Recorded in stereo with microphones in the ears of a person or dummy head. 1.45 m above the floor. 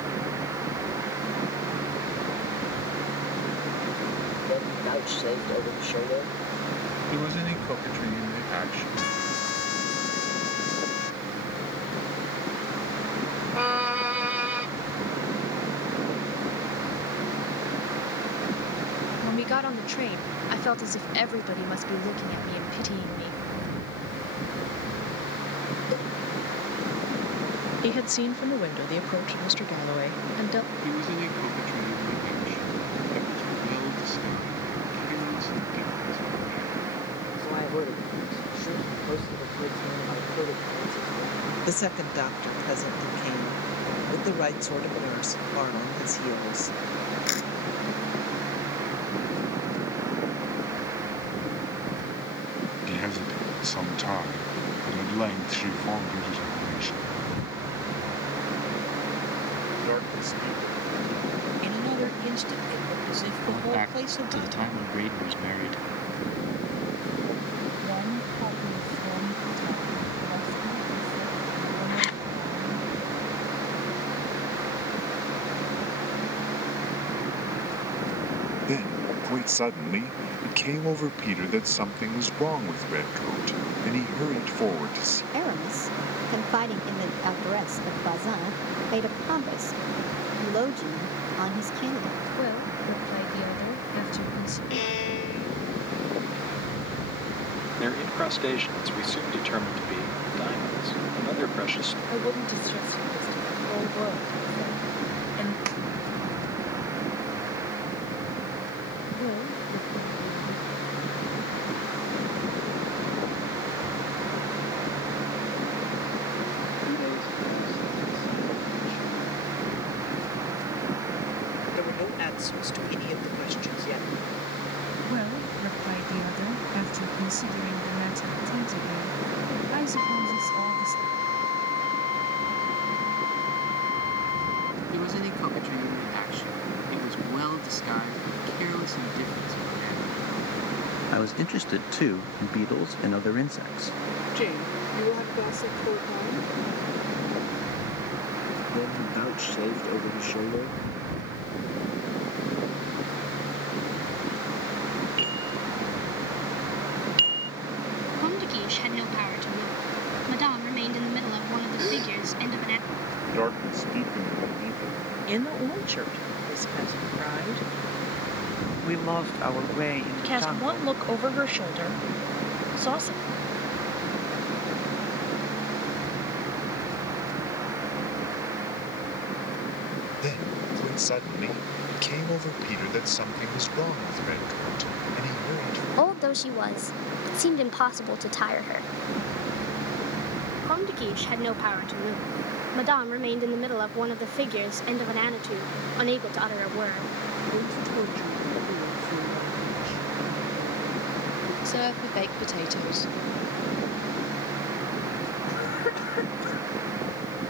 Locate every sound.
4.5 s a man speaking: 30° left (ahead or behind)
7.0 s a man speaking: 15° right (ahead or behind)
9.0 s a trumpet: 75° left (ahead or behind)
13.5 s a violin: 10° right (ahead or behind)
19.2 s a woman speaking: 60° left (ahead or behind)
25.9 s a cowbell: 55° left (ahead or behind)
27.8 s a woman speaking: 60° left (ahead or behind)
30.7 s a man speaking: 40° right (ahead or behind)
37.4 s a man speaking: 25° left (ahead or behind)
41.7 s a woman speaking: 50° left (ahead or behind)
47.3 s a camera shutter: 65° left (ahead or behind)
52.9 s a man speaking: 5° left (ahead or behind)
59.8 s a man speaking: 80° right
61.6 s a man speaking: 55° right (ahead or behind)
63.5 s a man speaking: 40° right (ahead or behind)
67.8 s a woman speaking: 45° right (ahead or behind)
71.9 s a zipper: 55° left (ahead or behind)
78.7 s a man speaking: 15° right (ahead or behind)
85.3 s a woman speaking: 30° right (ahead or behind)
92.3 s a woman speaking: 65° left (ahead or behind)
94.7 s a violin: 70° left (ahead or behind)
97.8 s a man speaking: centre (ahead or behind)
102.1 s a woman speaking: 5° left (ahead or behind)
105.7 s a pop: 60° right (ahead or behind)
109.1 s a woman speaking: 50° left (ahead or behind)
116.9 s a man speaking: 55° left (ahead or behind)
121.8 s a man speaking: 50° left (ahead or behind)
125.0 s a woman speaking: 45° right (ahead or behind)
129.9 s a trumpet: 85° left
134.8 s a man speaking: 85° right
141.1 s a man speaking: 70° left (ahead or behind)
144.3 s a woman speaking: 45° left (ahead or behind)
148.7 s a man speaking: 40° left (ahead or behind)
155.2 s a bell: 30° right (ahead or behind)
158.2 s a woman speaking: 40° right (ahead or behind)
161.8 s a gasp: 30° right (ahead or behind)
163.3 s a man speaking: 15° right (ahead or behind)
165.3 s a woman speaking: 15° right (ahead or behind)
168.8 s a man speaking: 10° left (ahead or behind)
170.2 s a woman speaking: 10° right (ahead or behind)
180.2 s a man speaking: 50° left (ahead or behind)
186.0 s a woman speaking: 70° left (ahead or behind)
190.7 s a woman speaking: 35° right (ahead or behind)
197.5 s a woman speaking: 85° right
201.7 s a woman speaking: 45° left (ahead or behind)
205.5 s a cough: 60° left (ahead or behind)